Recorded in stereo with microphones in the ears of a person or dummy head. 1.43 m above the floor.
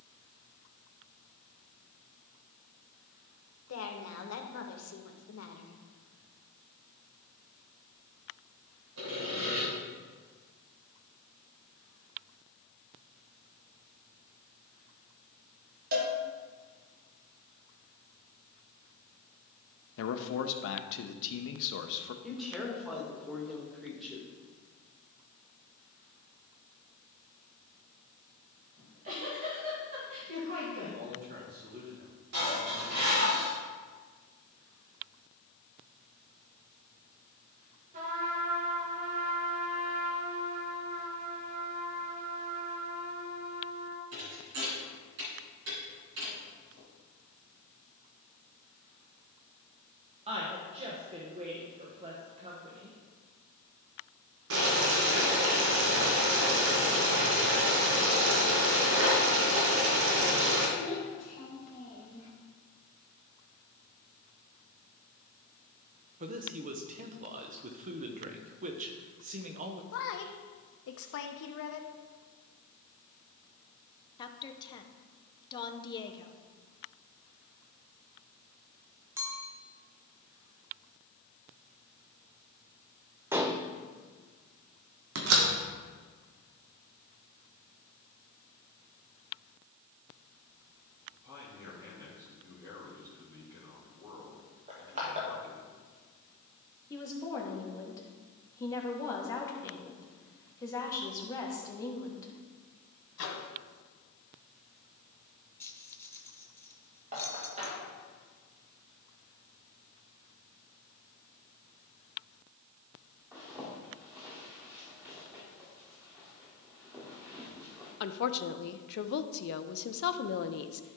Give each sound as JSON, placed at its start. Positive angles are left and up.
{"t": 3.7, "sound": "a woman speaking", "side_deg": 75, "distance_m": 1.1}
{"t": 9.0, "sound": "sawing", "side_deg": -75, "distance_m": 3.0}
{"t": 15.9, "sound": "a cowbell", "side_deg": -50, "distance_m": 1.5}
{"t": 20.0, "sound": "a man speaking", "side_deg": 75, "distance_m": 0.7}
{"t": 22.2, "sound": "a woman speaking", "side_deg": 0, "distance_m": 1.5}
{"t": 28.8, "sound": "a giggle", "side_deg": -45, "distance_m": 2.0}
{"t": 30.9, "sound": "a man speaking", "side_deg": -50, "distance_m": 1.8}
{"t": 32.3, "sound": "dishes clattering", "side_deg": -65, "distance_m": 3.0}
{"t": 37.9, "sound": "a trumpet", "side_deg": -45, "distance_m": 1.9}
{"t": 44.1, "sound": "a thud", "side_deg": -60, "distance_m": 2.5}
{"t": 50.3, "sound": "a woman speaking", "side_deg": -35, "distance_m": 1.0}
{"t": 54.5, "sound": "boiling", "side_deg": -70, "distance_m": 1.4}
{"t": 60.8, "sound": "a child speaking", "side_deg": 45, "distance_m": 3.0}
{"t": 66.2, "sound": "a man speaking", "side_deg": -45, "distance_m": 0.8}
{"t": 69.9, "sound": "a woman speaking", "side_deg": 65, "distance_m": 0.7}
{"t": 74.2, "sound": "a woman speaking", "side_deg": 25, "distance_m": 0.7}
{"t": 79.2, "sound": "a clink", "side_deg": -15, "distance_m": 0.5}
{"t": 83.3, "sound": "dishes clattering", "side_deg": -10, "distance_m": 0.5}
{"t": 85.2, "sound": "a door slam", "side_deg": -70, "distance_m": 1.0}
{"t": 91.1, "sound": "a man speaking", "side_deg": -20, "distance_m": 2.5}
{"t": 94.7, "sound": "crushing", "side_deg": -40, "distance_m": 1.7}
{"t": 96.9, "sound": "a woman speaking", "side_deg": 20, "distance_m": 1.6}
{"t": 103.2, "sound": "a microwave", "side_deg": 75, "distance_m": 1.4}
{"t": 105.6, "sound": "keys jangling", "side_deg": 15, "distance_m": 0.6}
{"t": 107.1, "sound": "knocking", "side_deg": -40, "distance_m": 2.0}
{"t": 113.3, "sound": "a zipper", "side_deg": -15, "distance_m": 2.0}
{"t": 118.0, "sound": "a woman speaking", "side_deg": 60, "distance_m": 0.6}